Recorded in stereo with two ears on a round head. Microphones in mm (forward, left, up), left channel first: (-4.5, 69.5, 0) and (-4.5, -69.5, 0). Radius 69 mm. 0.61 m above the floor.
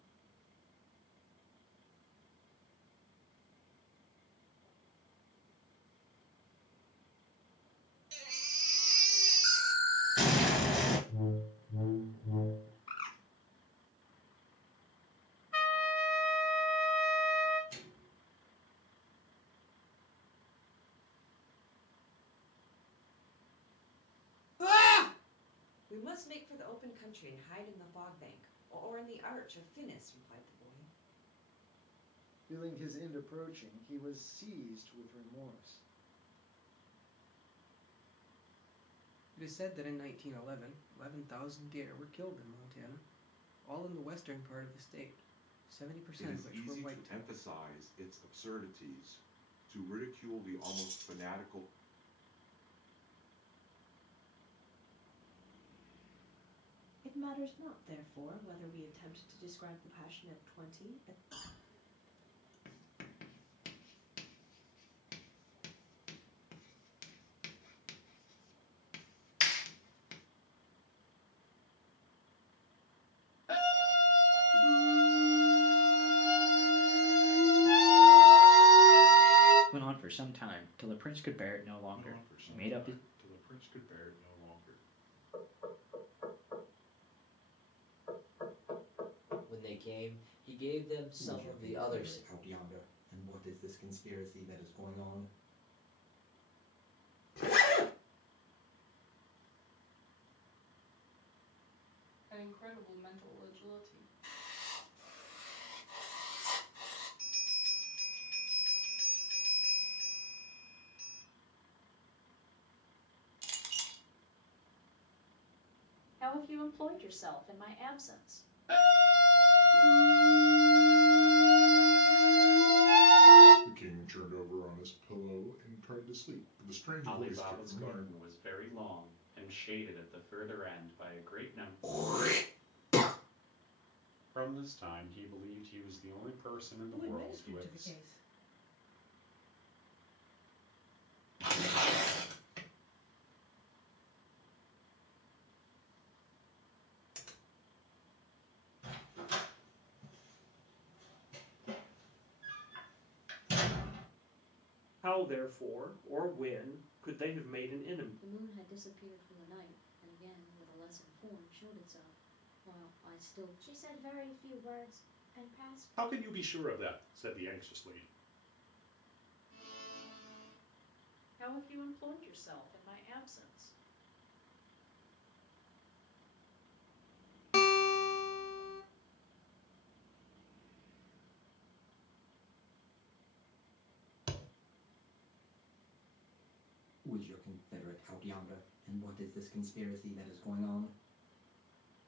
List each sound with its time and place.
8.1 s a baby crying: 50° right (ahead or behind), 0.8 m
9.4 s an explosion: centre (ahead or behind), 1.3 m
11.1 s a whoosh: 55° left (ahead or behind), 0.9 m
12.9 s a bird: 30° left (ahead or behind), 0.6 m
15.5 s a trumpet: 10° left (ahead or behind), 2.5 m
17.7 s a microwave: 45° right (ahead or behind), 1.3 m
24.6 s a scream: 50° left (ahead or behind), 0.8 m
25.9 s a woman speaking: 40° left (ahead or behind), 1.2 m
32.5 s a man speaking: 10° right (ahead or behind), 0.6 m
39.4 s a man speaking: centre (ahead or behind), 0.6 m
46.2 s a man speaking: 20° right (ahead or behind), 1.1 m
50.6 s keys jangling: 35° right (ahead or behind), 0.8 m
57.0 s a woman speaking: 35° right (ahead or behind), 1.6 m
61.3 s a cough: centre (ahead or behind), 1.0 m
62.6 s writing: 55° left (ahead or behind), 0.6 m
69.4 s a clap: 50° left (ahead or behind), 0.8 m
73.5 s a scream: 20° left (ahead or behind), 0.7 m
79.7 s a man speaking: 10° right (ahead or behind), 0.6 m
81.9 s a man speaking: 35° left (ahead or behind), 1.1 m
85.3 s knocking: 10° left (ahead or behind), 1.6 m
89.5 s a man speaking: 25° left (ahead or behind), 1.3 m
91.2 s a man speaking: 35° right (ahead or behind), 1.9 m
97.4 s a zipper: 70° left (ahead or behind), 0.9 m
102.3 s a woman speaking: centre (ahead or behind), 2.5 m
104.2 s writing: 15° left (ahead or behind), 1.9 m
107.2 s a bell: 5° left (ahead or behind), 2.5 m
113.4 s a clink: 40° right (ahead or behind), 0.6 m
116.2 s a woman speaking: 5° right (ahead or behind), 2 m
118.7 s a scream: 20° right (ahead or behind), 0.9 m
123.7 s a man speaking: 45° right (ahead or behind), 1.2 m
127.0 s a man speaking: 10° left (ahead or behind), 2 m
131.8 s throat clearing: 20° left (ahead or behind), 1.1 m
134.3 s a man speaking: 35° right (ahead or behind), 1.0 m
136.9 s a woman speaking: 10° right (ahead or behind), 2.5 m
141.4 s tearing paper: 25° right (ahead or behind), 1.3 m
147.2 s a finger snap: 5° right (ahead or behind), 1.5 m
148.8 s a dog barking: 40° right (ahead or behind), 1.6 m
155.0 s a man speaking: 15° right (ahead or behind), 1.0 m
158.2 s a woman speaking: 30° right (ahead or behind), 1.0 m
163.6 s a woman speaking: 5° right (ahead or behind), 1.9 m
166.0 s a man speaking: 25° right (ahead or behind), 0.8 m
169.5 s a blender: 35° right (ahead or behind), 1.6 m
171.4 s a woman speaking: 55° left (ahead or behind), 1.2 m
177.5 s a guitar: 40° left (ahead or behind), 0.6 m
184.3 s a thud: 30° right (ahead or behind), 0.6 m
187.0 s a man speaking: centre (ahead or behind), 1.5 m